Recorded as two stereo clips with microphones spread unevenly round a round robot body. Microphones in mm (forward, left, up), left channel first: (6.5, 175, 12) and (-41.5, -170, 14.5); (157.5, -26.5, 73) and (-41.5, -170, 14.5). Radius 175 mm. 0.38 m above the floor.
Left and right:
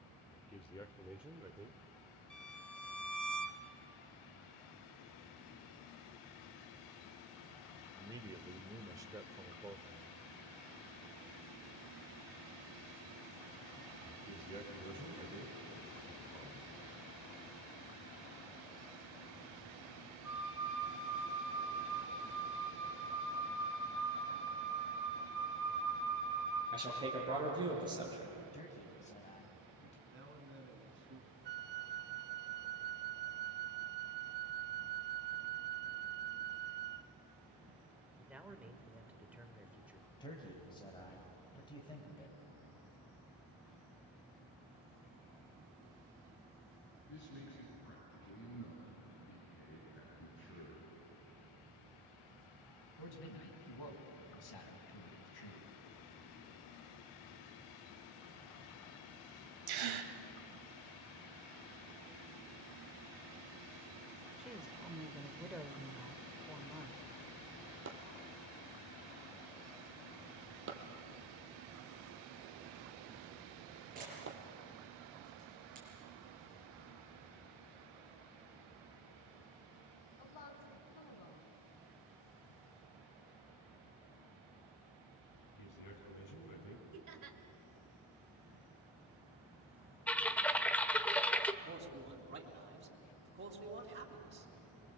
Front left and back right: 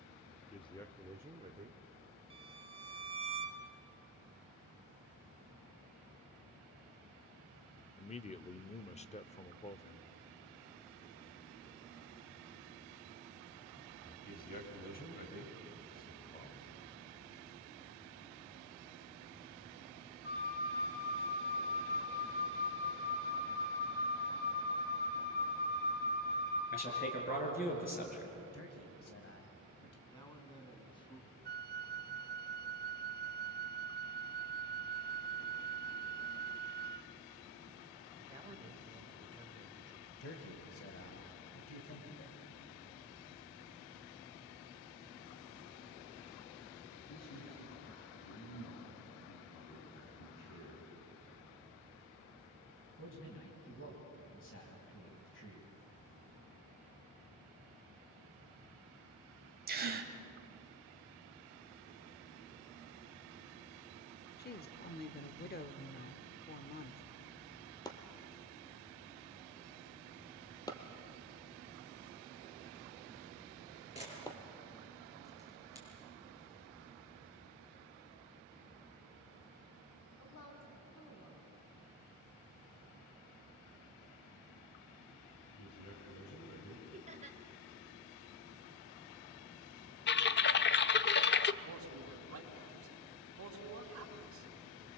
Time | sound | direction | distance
0.3 | a man speaking | 65° left | 0.8 m
2.3 | a violin | 170° left | 1.0 m
8.0 | a man speaking | 25° right | 0.9 m
14.0 | a man speaking | 25° right | 3.5 m
20.2 | a flute | 10° right | 8.5 m
26.7 | a man speaking | 20° right | 5.5 m
28.5 | a man speaking | 15° left | 3 m
30.1 | a man speaking | 40° right | 3 m
31.4 | a flute | 155° right | 0.6 m
38.2 | a man speaking | straight behind | 1.6 m
40.2 | a man speaking | 5° left | 2.5 m
47.1 | a man speaking | 25° left | 5.5 m
53.0 | a man speaking | 90° left | 3.5 m
59.7 | a gasp | 105° right | 2 m
64.4 | a woman speaking | 10° right | 1.2 m
67.8 | chopping | 40° right | 2.5 m
74.0 | a camera shutter | 30° right | 7.5 m
80.2 | a woman speaking | 80° left | 4 m
85.4 | a man speaking | 60° left | 4 m
86.9 | laughter | 110° right | 2 m
90.1 | typing on a keyboard | straight ahead | 0.7 m
91.6 | a man speaking | 155° right | 3.5 m